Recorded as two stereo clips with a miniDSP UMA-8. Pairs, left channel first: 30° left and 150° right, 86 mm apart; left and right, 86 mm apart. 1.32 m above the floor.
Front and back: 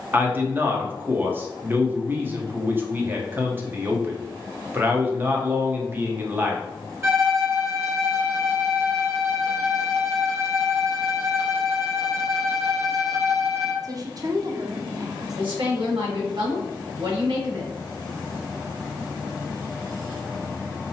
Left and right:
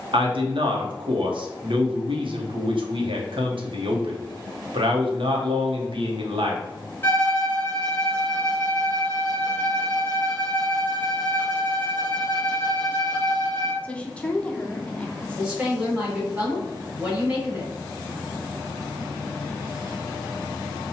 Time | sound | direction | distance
0.1 | a man speaking | 85° right | 0.9 m
7.0 | a violin | 155° left | 1.0 m
13.8 | a woman speaking | 165° left | 0.5 m
15.4 | a woman speaking | 165° right | 2 m